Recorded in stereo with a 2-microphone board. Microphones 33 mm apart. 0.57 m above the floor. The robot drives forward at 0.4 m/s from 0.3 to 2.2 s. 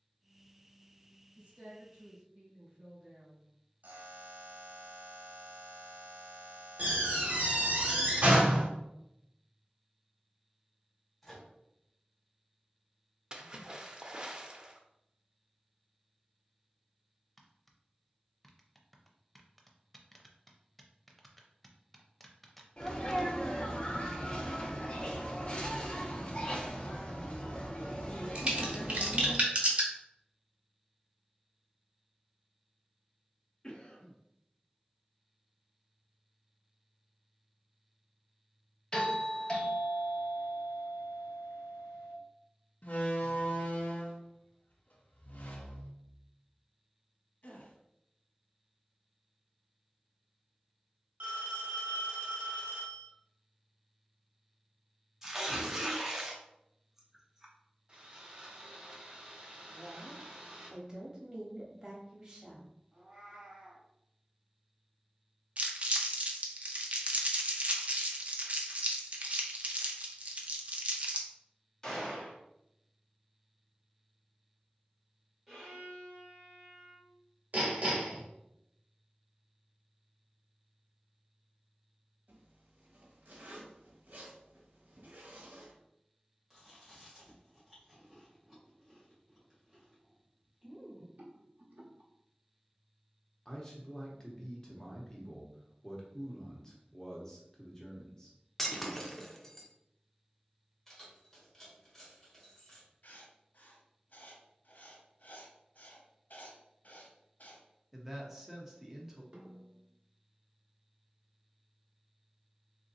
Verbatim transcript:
He staggered to his feet and fell down. Well, I don't mean that you shall. I should like to be to my people what Uhland was to the Germans. In that sense, the intellect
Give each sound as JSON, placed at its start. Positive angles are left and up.
{"t": 1.4, "sound": "a woman speaking", "side_deg": -40, "distance_m": 1.9}
{"t": 3.8, "sound": "a buzzer", "side_deg": -60, "distance_m": 0.7}
{"t": 6.8, "sound": "a door slam", "side_deg": -60, "distance_m": 1.1}
{"t": 11.2, "sound": "a microwave", "side_deg": 5, "distance_m": 1.1}
{"t": 13.3, "sound": "a splash", "side_deg": -30, "distance_m": 0.5}
{"t": 17.4, "sound": "tapping", "side_deg": 10, "distance_m": 0.5}
{"t": 22.8, "sound": "a sneeze", "side_deg": 30, "distance_m": 0.7}
{"t": 28.4, "sound": "a crack", "side_deg": -45, "distance_m": 0.9}
{"t": 33.6, "sound": "a cough", "side_deg": 25, "distance_m": 0.6}
{"t": 38.9, "sound": "a doorbell", "side_deg": 20, "distance_m": 1.2}
{"t": 42.8, "sound": "a door slam", "side_deg": 55, "distance_m": 0.7}
{"t": 47.4, "sound": "a gasp", "side_deg": 50, "distance_m": 0.7}
{"t": 51.2, "sound": "a phone ringing", "side_deg": -55, "distance_m": 1.1}
{"t": 55.2, "sound": "tearing paper", "side_deg": -15, "distance_m": 0.7}
{"t": 57.9, "sound": "sawing", "side_deg": -25, "distance_m": 0.8}
{"t": 59.7, "sound": "a woman speaking", "side_deg": -25, "distance_m": 1.3}
{"t": 62.9, "sound": "a cat meowing", "side_deg": -15, "distance_m": 1.5}
{"t": 65.6, "sound": "crumpling", "side_deg": -40, "distance_m": 0.6}
{"t": 71.8, "sound": "a gunshot", "side_deg": 20, "distance_m": 1.2}
{"t": 75.5, "sound": "a violin", "side_deg": -5, "distance_m": 2.0}
{"t": 77.5, "sound": "hammering", "side_deg": -50, "distance_m": 1.3}
{"t": 82.3, "sound": "a zipper", "side_deg": -65, "distance_m": 1.2}
{"t": 86.5, "sound": "chewing", "side_deg": -10, "distance_m": 1.8}
{"t": 91.2, "sound": "a rattle", "side_deg": -60, "distance_m": 0.8}
{"t": 93.5, "sound": "a man speaking", "side_deg": 15, "distance_m": 0.9}
{"t": 98.6, "sound": "breaking glass", "side_deg": 10, "distance_m": 0.6}
{"t": 100.9, "sound": "keys jangling", "side_deg": 10, "distance_m": 1.3}
{"t": 103.0, "sound": "writing", "side_deg": 65, "distance_m": 0.8}
{"t": 107.9, "sound": "a man speaking", "side_deg": -10, "distance_m": 0.8}
{"t": 109.3, "sound": "a snare drum", "side_deg": -40, "distance_m": 1.6}